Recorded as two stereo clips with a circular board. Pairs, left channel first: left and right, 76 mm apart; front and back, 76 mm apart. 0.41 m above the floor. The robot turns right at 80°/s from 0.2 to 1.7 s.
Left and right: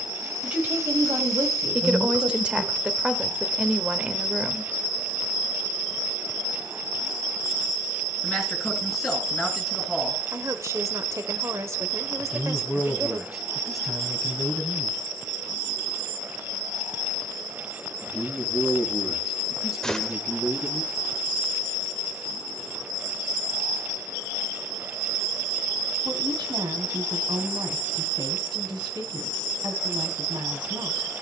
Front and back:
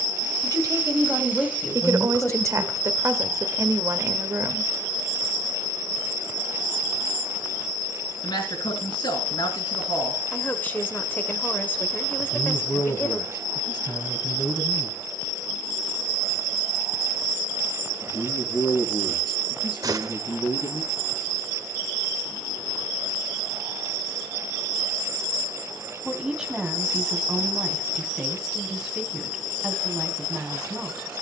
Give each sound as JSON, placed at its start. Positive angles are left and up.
{"t": 0.4, "sound": "a woman speaking", "azimuth_deg": -170, "distance_m": 2.5}
{"t": 1.8, "sound": "a woman speaking", "azimuth_deg": -165, "distance_m": 1.3}
{"t": 8.2, "sound": "a man speaking", "azimuth_deg": 0, "distance_m": 5.5}
{"t": 10.3, "sound": "a woman speaking", "azimuth_deg": -55, "distance_m": 1.4}
{"t": 12.2, "sound": "a man speaking", "azimuth_deg": 0, "distance_m": 2.5}
{"t": 18.0, "sound": "a man speaking", "azimuth_deg": -5, "distance_m": 5.0}
{"t": 19.8, "sound": "a gunshot", "azimuth_deg": 170, "distance_m": 0.8}
{"t": 26.1, "sound": "a woman speaking", "azimuth_deg": -100, "distance_m": 2.5}